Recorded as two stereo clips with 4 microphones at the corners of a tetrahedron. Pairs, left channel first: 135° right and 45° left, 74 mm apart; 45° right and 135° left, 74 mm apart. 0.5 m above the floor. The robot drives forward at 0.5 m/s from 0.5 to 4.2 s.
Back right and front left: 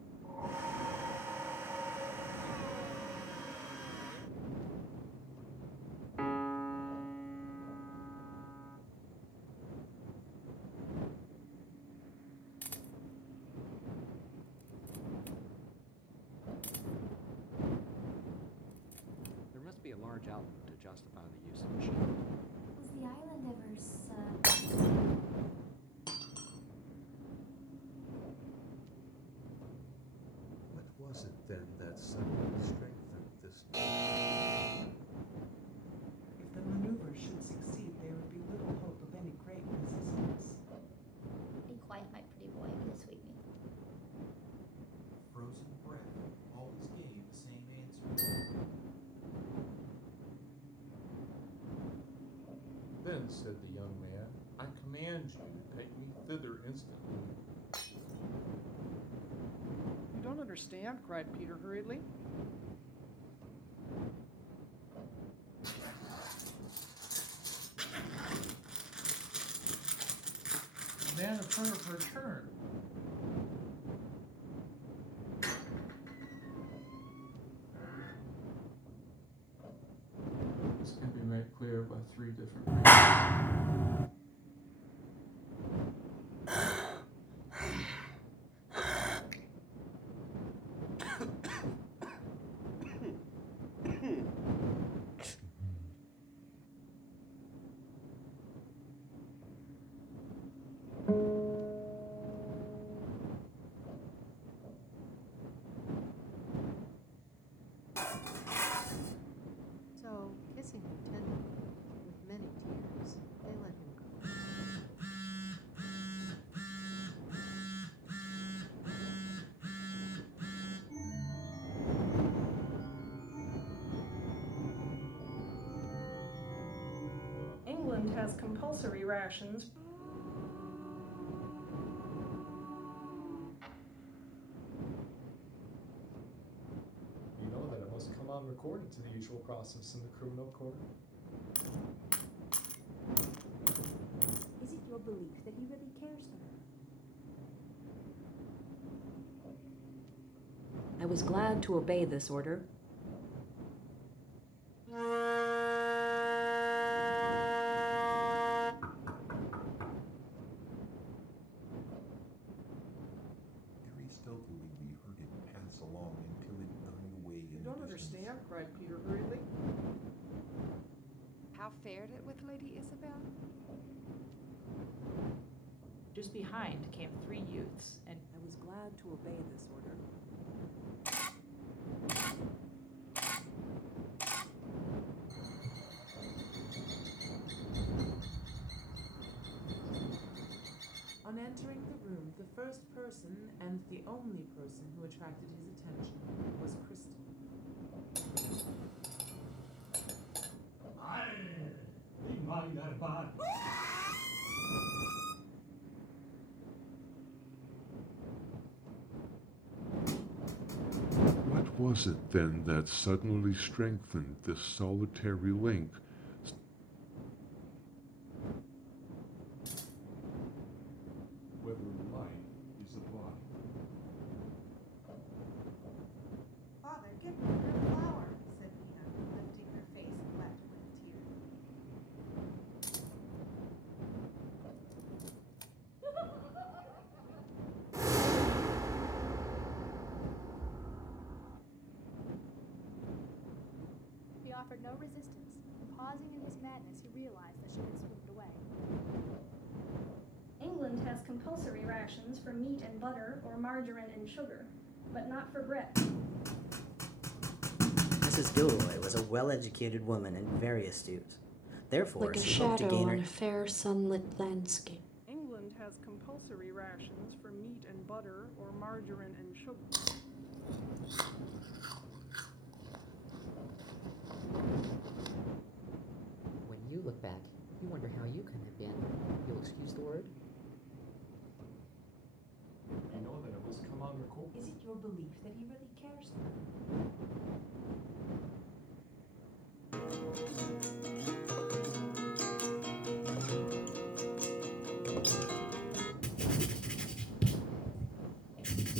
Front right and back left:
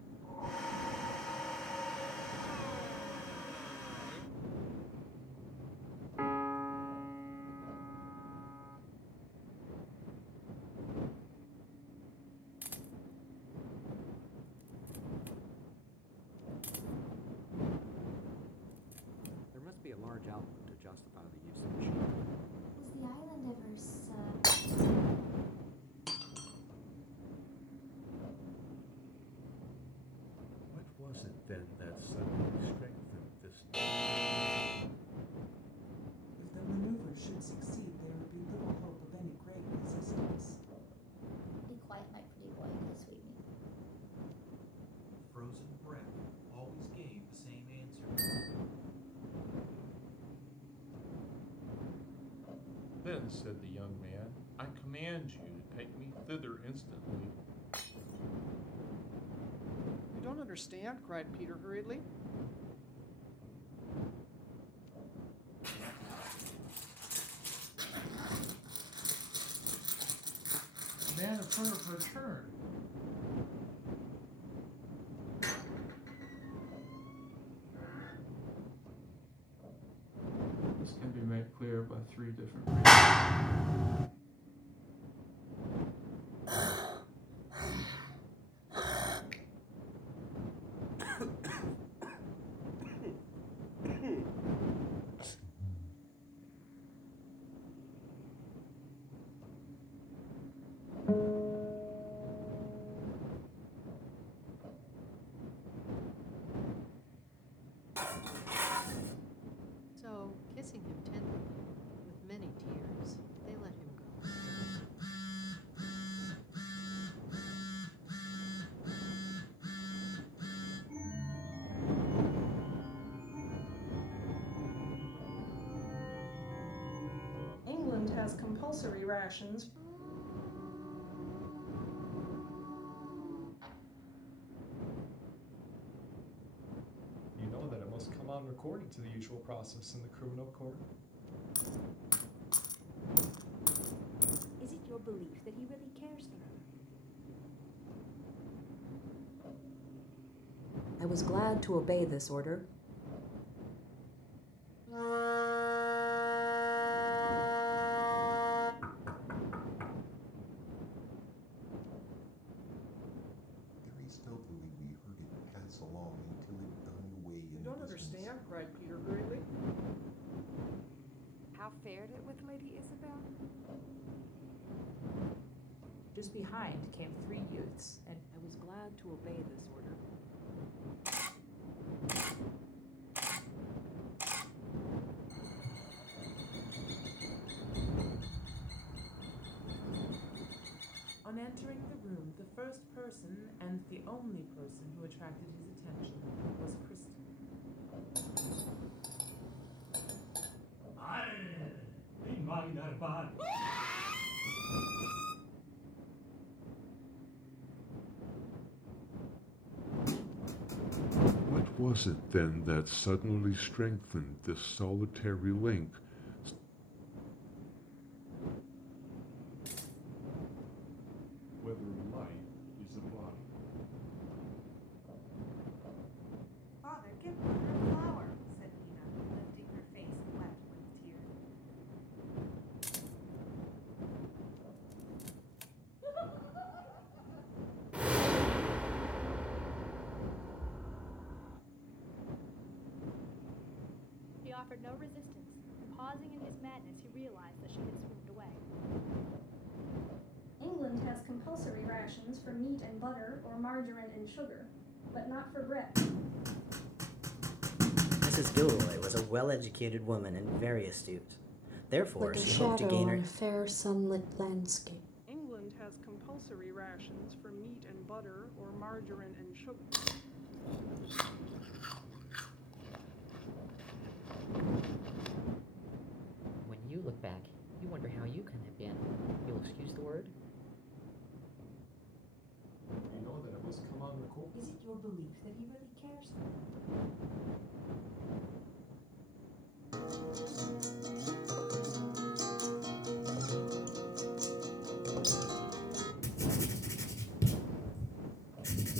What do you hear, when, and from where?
0.2 s a whoosh: 10° right, 2.5 m; by 3.8 s 25° right, 1.2 m
6.2 s a piano: 160° left, 1.4 m
12.6 s a camera shutter: 175° left, 0.8 m
19.5 s a man speaking: 160° left, 0.7 m
22.8 s a woman speaking: 75° right, 4 m
24.4 s breaking glass: 20° right, 6 m
26.1 s breaking glass: 135° right, 2 m
30.7 s a man speaking: 105° right, 1.5 m
33.7 s a buzzer: 35° left, 0.9 m
36.4 s a woman speaking: 60° right, 2.5 m
41.7 s a woman speaking: 35° right, 3 m
45.2 s a man speaking: 120° right, 6 m
48.2 s a bell: 110° right, 6 m
53.0 s a man speaking: 120° right, 2.0 m
57.7 s breaking glass: 110° right, 6.5 m
60.1 s a man speaking: 120° right, 0.8 m
65.6 s a zipper: 110° right, 5 m
67.8 s a zipper: 125° left, 2.5 m
71.0 s a woman speaking: 100° left, 3 m
75.4 s a squeak: 90° right, 3.5 m
80.8 s a man speaking: 155° right, 5 m
82.7 s a clap: 120° right, 0.7 m
86.5 s a gasp: 125° left, 0.7 m
89.3 s a finger snap: 115° right, 1.4 m
91.0 s a cough: 120° left, 1.3 m
95.2 s breathing: 40° right, 1.0 m
101.1 s a guitar: 90° right, 1.1 m
108.0 s dishes clattering: straight behind, 0.9 m
110.0 s a woman speaking: 130° right, 1.1 m
114.1 s a phone buzzing: 10° right, 5 m
120.9 s a chime: 170° right, 2 m
127.7 s a woman speaking: 20° right, 3 m
129.8 s singing: 110° left, 1.1 m
133.6 s an explosion: 135° left, 1.8 m
137.4 s a man speaking: 140° right, 2.5 m
141.6 s a dropped coin: 60° right, 1.0 m
144.6 s a woman speaking: 140° right, 0.9 m
151.0 s a woman speaking: 25° right, 1.4 m
154.9 s a flute: 50° right, 1.3 m
158.8 s knocking: 100° right, 5.5 m
163.8 s a man speaking: 80° right, 2.5 m
167.5 s a man speaking: straight ahead, 1.8 m
171.5 s a woman speaking: 155° left, 0.8 m
176.2 s a woman speaking: 70° right, 1.4 m
178.3 s a woman speaking: 15° left, 0.9 m
181.1 s a camera shutter: 175° left, 1.1 m
185.3 s a bird: 10° left, 3 m
191.2 s a woman speaking: 10° left, 1.4 m
198.2 s cutlery clinking: 45° right, 1.8 m
201.0 s singing: 110° right, 4.5 m
203.4 s a scream: 110° right, 1.4 m
210.1 s a thud: 90° right, 1.7 m
211.5 s a man speaking: straight ahead, 0.7 m
219.7 s a camera shutter: 115° right, 6 m
221.6 s a man speaking: 165° right, 4 m
226.8 s a woman speaking: 100° right, 3 m
232.8 s a camera shutter: 135° right, 1.1 m
236.0 s laughter: 5° right, 1.9 m
237.9 s a whoosh: 70° left, 1.3 m
244.4 s a woman speaking: 160° right, 1.0 m
250.6 s a woman speaking: 30° right, 3 m
255.9 s a thud: straight behind, 0.8 m
258.2 s a man speaking: 175° right, 1.1 m
262.2 s a woman speaking: 125° left, 1.6 m
265.3 s a woman speaking: 100° right, 0.7 m
269.9 s chewing: 30° left, 0.9 m
276.6 s a man speaking: 160° right, 1.4 m
283.1 s a man speaking: 25° right, 4.5 m
284.5 s a woman speaking: 125° left, 2.5 m
289.9 s a guitar: 155° left, 0.8 m
296.2 s writing: 65° right, 1.8 m